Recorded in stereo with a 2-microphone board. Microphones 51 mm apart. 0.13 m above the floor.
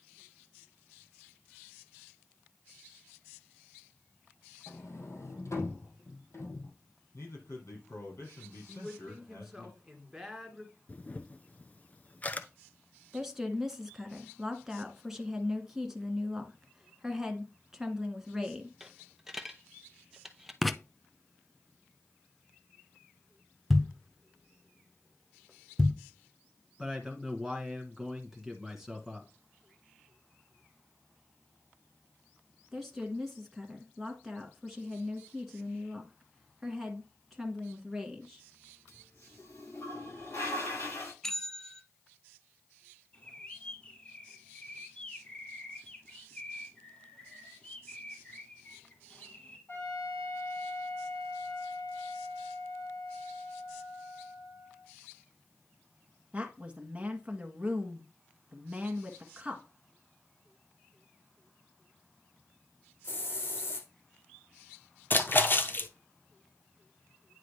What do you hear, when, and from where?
4.7 s a sliding door: 70° left (ahead or behind), 2.0 m
7.1 s a man speaking: 75° left (ahead or behind), 4 m
8.7 s a man speaking: 10° right (ahead or behind), 1.8 m
10.9 s a camera shutter: 30° left (ahead or behind), 0.8 m
13.1 s a woman speaking: 10° right (ahead or behind), 1.4 m
18.8 s a dropped coin: 5° right (ahead or behind), 1.0 m
20.6 s writing: centre (ahead or behind), 0.5 m
23.7 s a thud: centre (ahead or behind), 1.3 m
26.8 s a man speaking: 5° right (ahead or behind), 1.2 m
32.7 s a woman speaking: centre (ahead or behind), 1.4 m
38.9 s a toilet flushing: 75° left (ahead or behind), 6.5 m
41.2 s a bell: 10° left (ahead or behind), 0.7 m
43.1 s a bird: 25° left (ahead or behind), 2.5 m
49.7 s a trumpet: 65° left (ahead or behind), 4 m
56.3 s a woman speaking: 25° right (ahead or behind), 1.3 m
63.0 s a hiss: 55° left (ahead or behind), 4 m
65.1 s a splash: 45° left (ahead or behind), 0.9 m